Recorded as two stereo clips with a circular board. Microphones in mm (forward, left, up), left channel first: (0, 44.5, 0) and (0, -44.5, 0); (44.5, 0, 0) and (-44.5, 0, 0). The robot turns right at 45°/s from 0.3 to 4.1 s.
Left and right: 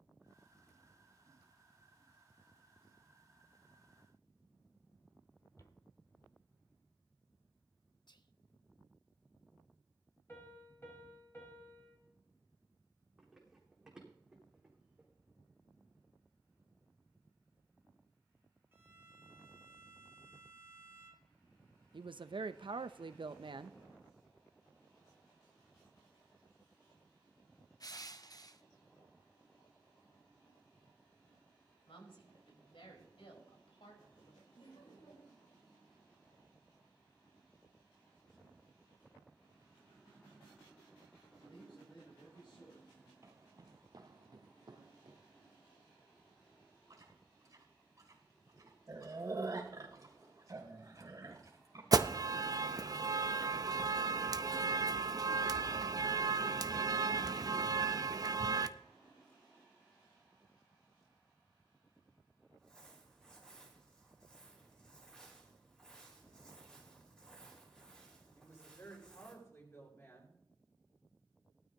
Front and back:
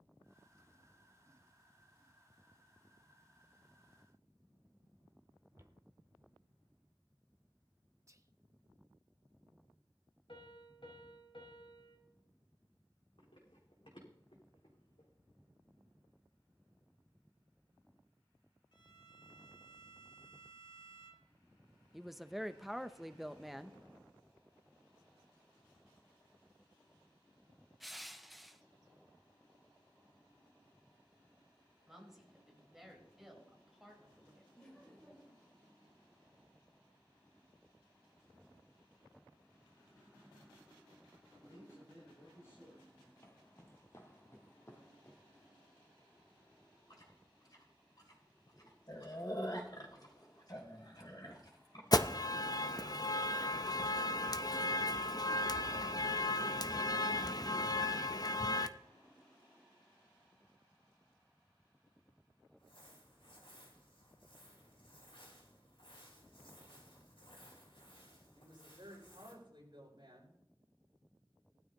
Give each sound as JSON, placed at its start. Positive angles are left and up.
{"t": 5.6, "sound": "footsteps", "azimuth_deg": 130, "distance_m": 1.5}
{"t": 8.1, "sound": "whispering", "azimuth_deg": 125, "distance_m": 1.0}
{"t": 10.3, "sound": "a piano", "azimuth_deg": 25, "distance_m": 5.0}
{"t": 13.2, "sound": "running footsteps", "azimuth_deg": 0, "distance_m": 4.5}
{"t": 18.7, "sound": "a violin", "azimuth_deg": -25, "distance_m": 1.6}
{"t": 21.9, "sound": "a woman speaking", "azimuth_deg": -90, "distance_m": 0.6}
{"t": 27.8, "sound": "crushing", "azimuth_deg": 90, "distance_m": 0.6}
{"t": 31.9, "sound": "a woman speaking", "azimuth_deg": 95, "distance_m": 4.5}
{"t": 34.5, "sound": "laughter", "azimuth_deg": 80, "distance_m": 6.0}
{"t": 41.4, "sound": "a man speaking", "azimuth_deg": 60, "distance_m": 9.0}
{"t": 43.2, "sound": "footsteps", "azimuth_deg": -50, "distance_m": 1.3}
{"t": 46.9, "sound": "chewing", "azimuth_deg": -40, "distance_m": 3.0}
{"t": 51.9, "sound": "an alarm", "azimuth_deg": -45, "distance_m": 0.6}
{"t": 62.6, "sound": "crumpling", "azimuth_deg": 10, "distance_m": 4.5}
{"t": 68.3, "sound": "a woman speaking", "azimuth_deg": 145, "distance_m": 7.5}